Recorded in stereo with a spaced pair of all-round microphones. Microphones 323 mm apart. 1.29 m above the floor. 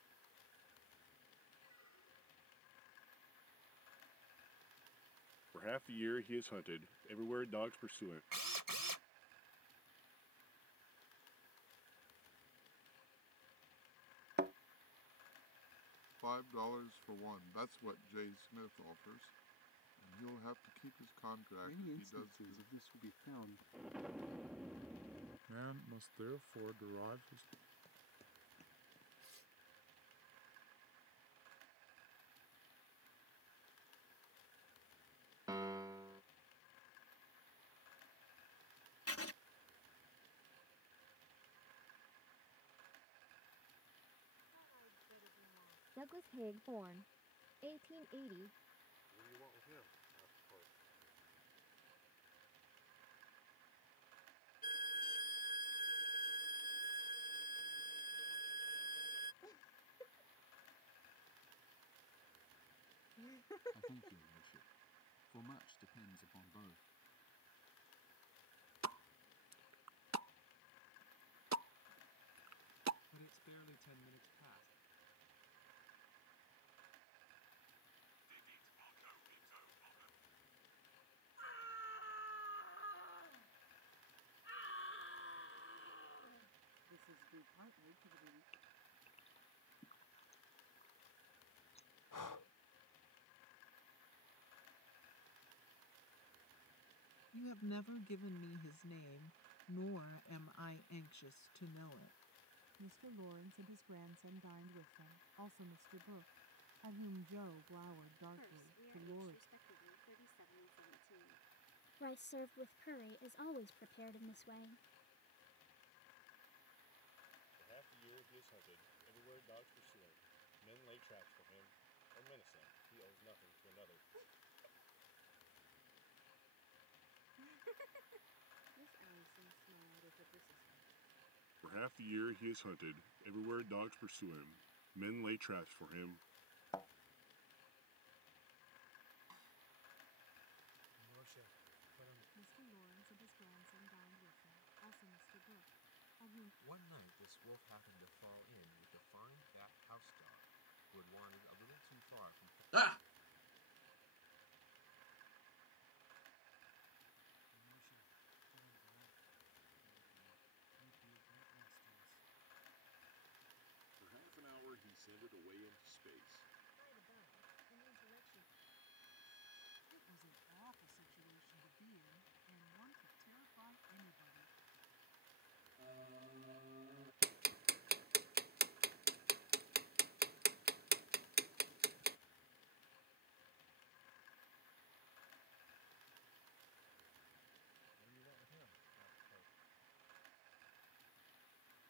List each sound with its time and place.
1.6 s a squeak: 60° left (ahead or behind)
5.5 s a man speaking: 5° left (ahead or behind)
8.3 s a drill: 90° right
14.4 s a thud: 30° right (ahead or behind)
16.2 s a man speaking: 70° left (ahead or behind)
21.6 s a man speaking: 80° left
23.7 s an explosion: centre (ahead or behind)
25.5 s a man speaking: 45° right (ahead or behind)
27.5 s running footsteps: 15° left (ahead or behind); by 29.1 s 20° left (ahead or behind)
29.2 s tearing paper: 40° right (ahead or behind)
35.5 s a piano: 10° right (ahead or behind)
39.1 s writing: 45° left (ahead or behind)
44.5 s a woman speaking: 55° right (ahead or behind)
46.0 s a woman speaking: 5° right (ahead or behind)
49.1 s a man speaking: 5° left (ahead or behind)
54.6 s a violin: 25° left (ahead or behind)
59.4 s laughter: 10° left (ahead or behind)
63.7 s a man speaking: 15° left (ahead or behind)
68.8 s a pop: 55° right (ahead or behind)
73.1 s a man speaking: 60° left (ahead or behind)
78.3 s whispering: 60° right (ahead or behind)
81.4 s a scream: 40° left (ahead or behind)
86.9 s a woman speaking: 70° right (ahead or behind)
88.5 s a gasp: 20° left (ahead or behind)
92.1 s breathing: 75° left (ahead or behind)
97.3 s a woman speaking: 60° left (ahead or behind)
102.8 s a woman speaking: 75° right (ahead or behind)
108.4 s a woman speaking: 65° left (ahead or behind)
112.0 s a woman speaking: 35° left (ahead or behind)
117.6 s a man speaking: 20° left (ahead or behind)
124.1 s laughter: 75° right (ahead or behind)
128.8 s a woman speaking: 35° right (ahead or behind)
131.6 s a man speaking: 60° right (ahead or behind)
136.7 s a thud: 15° left (ahead or behind)
139.3 s a snare drum: 65° left (ahead or behind)
141.0 s a man speaking: 50° right (ahead or behind)
142.3 s a woman speaking: 15° left (ahead or behind)
146.6 s a man speaking: 80° left
152.7 s a shout: 45° right (ahead or behind)
157.5 s a man speaking: 60° left (ahead or behind)
164.0 s a man speaking: 50° right (ahead or behind)
166.8 s a woman speaking: 35° left (ahead or behind)
168.6 s a violin: 45° left (ahead or behind)
169.9 s a woman speaking: 85° left
175.8 s singing: 30° right (ahead or behind)
177.2 s ticking: 30° right (ahead or behind)
188.0 s a man speaking: 35° left (ahead or behind)